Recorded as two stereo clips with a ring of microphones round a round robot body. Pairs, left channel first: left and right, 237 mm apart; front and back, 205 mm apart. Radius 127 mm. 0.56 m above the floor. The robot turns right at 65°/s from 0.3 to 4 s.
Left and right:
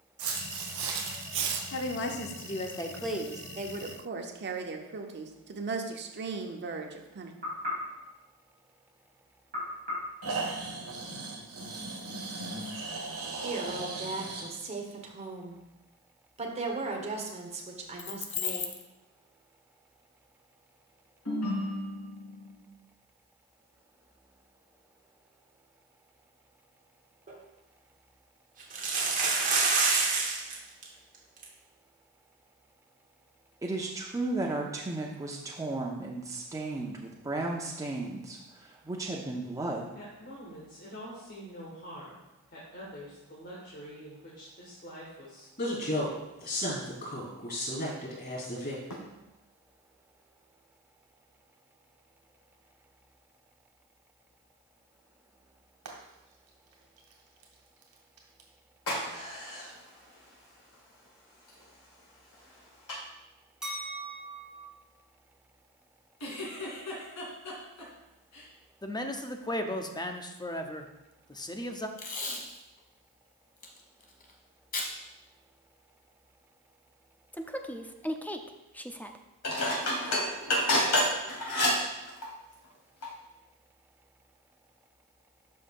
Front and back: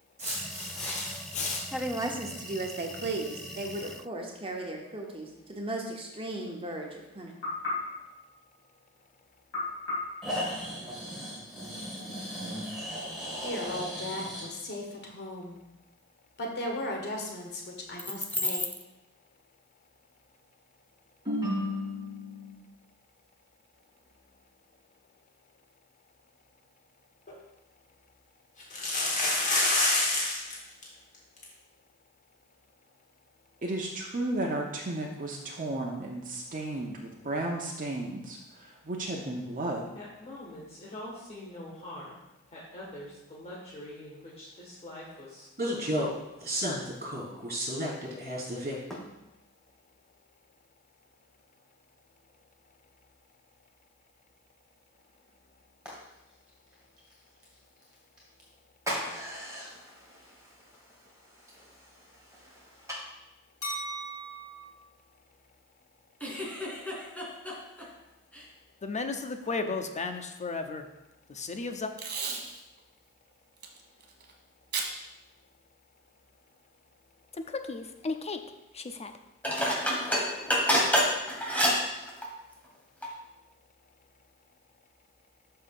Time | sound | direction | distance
0.2 | footsteps | 115° right | 2.5 m
1.7 | a woman speaking | 90° left | 1.1 m
7.4 | knocking | 40° right | 4 m
10.2 | snoring | 90° right | 2 m
13.4 | a woman speaking | 30° right | 1.6 m
18.0 | keys jangling | 80° left | 0.7 m
21.2 | a ringtone | 115° left | 4.5 m
27.3 | crumpling | 45° right | 2 m
33.6 | a woman speaking | 160° right | 0.8 m
40.0 | a woman speaking | 50° left | 2 m
45.6 | a woman speaking | 140° left | 4.5 m
48.9 | a thud | 90° left | 3 m
55.9 | frying | 95° right | 2 m
58.9 | a crack | 105° left | 4.5 m
63.6 | a clink | 5° right | 4 m
66.2 | a giggle | 85° left | 2.5 m
68.8 | a man speaking | 25° left | 0.7 m
72.0 | tape being pulled | 145° left | 1.2 m
77.3 | a woman speaking | 15° left | 0.6 m
79.4 | dishes clattering | 85° left | 2.5 m